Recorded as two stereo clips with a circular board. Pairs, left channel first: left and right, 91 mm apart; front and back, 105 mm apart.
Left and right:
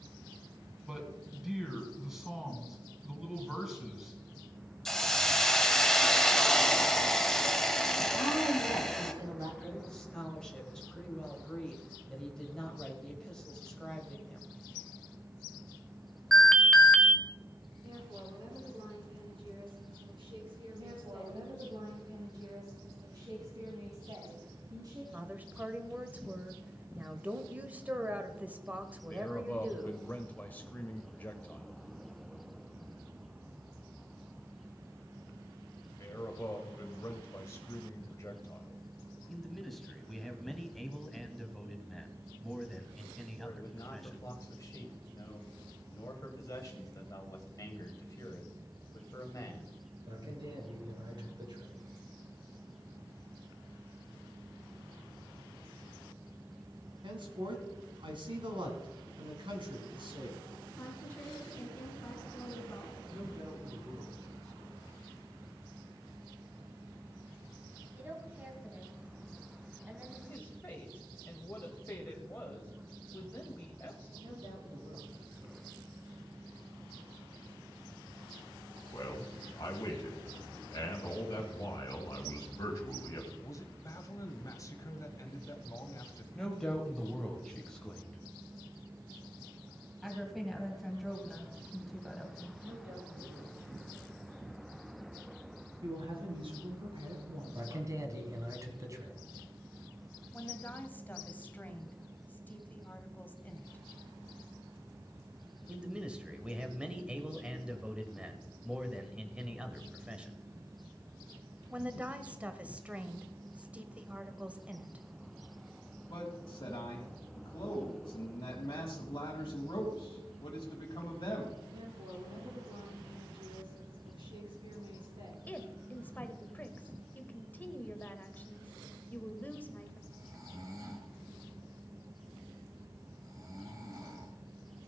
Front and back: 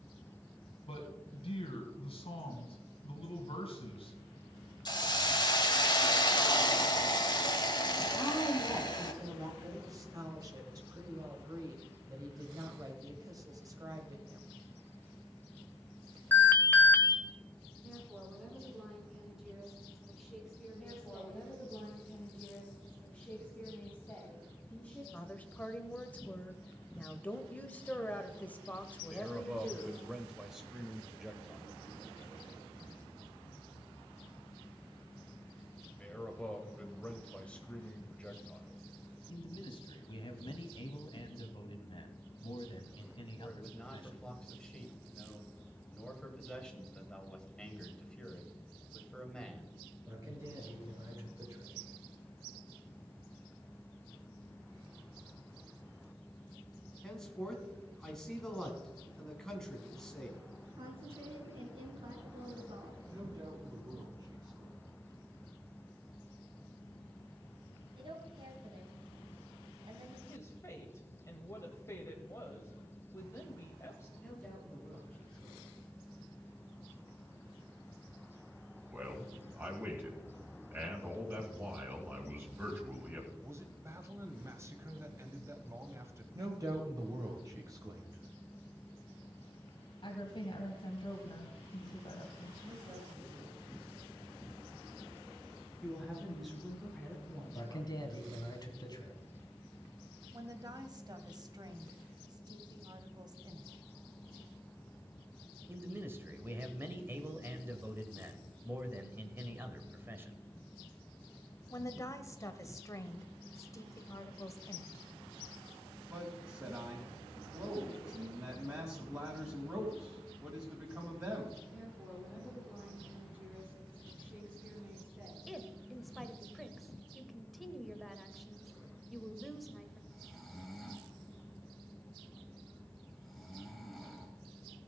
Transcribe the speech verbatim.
But, dear, the songs, the little verses. Ah, yes, we can imagine with scholarship, it's pretty well agreed that he did not write the epistles ascribed to him. Therefore, whatever the blind panegyrist of Shakespeare may Therefore, say, whatever the blind panegyrist of Shakespeare may say, Father's parting words were, now don't you stir out of this box, whatever you do. With rent by screaming projectile. The air above with rent by screaming projectile. In the ministry, we have many able and devoted men, more than in any other. It was not for flocks of sheep, no, nor for possessions that thou wast angered to fury, but for a man. How can Dan even imagine the betrayal? Henceforth, I see the light, and the country is safe. Concentrated and inflexible resolve. No doubt in the world. It'll care for them. And then his fate, and what a fate it was, would then be evident. No doubt in the world. Well, I waited, and all that while I was virtually a... Was it battle and massacre that ended that long after? No doubt in the world, she exclaimed. Agrafena Alexandrovna, interrupted. We will have the newsroom prepared at once. Mark and Dandy and I took the train. When the dye stuff is strained, steep the articles in it. In the ministry, we have many able and devoted men, more than in any other profession. When the dye stuff is strained, steep the articles in it. But, said I, the clothes and that mass of ladders and ropes, what is to become of them? Therefore, whatever the blind panegyrists of Shakespeare may say, if, in spite of the pricks, you continue your bad actions, you will lose my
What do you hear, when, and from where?
0.9 s a man speaking: 5° right, 3 m
4.8 s a hiss: 5° left, 1.0 m
8.1 s a woman speaking: 130° right, 6.5 m
9.6 s a woman speaking: 170° left, 1.5 m
16.3 s an alarm: 15° left, 1.3 m
17.8 s a woman speaking: 95° right, 4 m
20.8 s a woman speaking: 75° right, 2.5 m
25.1 s a woman speaking: 50° right, 1.0 m
29.1 s a man speaking: 110° left, 0.9 m
36.0 s a man speaking: 70° left, 1.0 m
39.3 s a man speaking: straight ahead, 1.6 m
43.4 s a man speaking: 80° left, 1.4 m
50.0 s a man speaking: 120° right, 5 m
57.0 s a man speaking: 85° right, 2.5 m
60.8 s a woman speaking: 155° left, 3 m
63.1 s a woman speaking: 125° right, 6.5 m
68.0 s a woman speaking: 155° right, 2.5 m
70.3 s a woman speaking: 40° left, 1.1 m
74.2 s a woman speaking: 85° right, 5 m
78.9 s a man speaking: 125° left, 1.9 m
83.4 s a man speaking: 130° left, 1.4 m
86.3 s a woman speaking: 170° left, 1.2 m
90.0 s a woman speaking: straight ahead, 2 m
92.6 s a woman speaking: 145° right, 4 m
95.8 s a woman speaking: 90° right, 4 m
97.5 s a man speaking: 40° right, 2 m
100.3 s a woman speaking: 155° left, 1.4 m
105.7 s a man speaking: 150° right, 1.2 m
111.7 s a woman speaking: 30° right, 1.0 m
116.1 s a man speaking: 120° left, 1.8 m
121.7 s a woman speaking: 105° right, 5 m
125.5 s a woman speaking: 90° left, 1.1 m
130.1 s snoring: 90° right, 1.9 m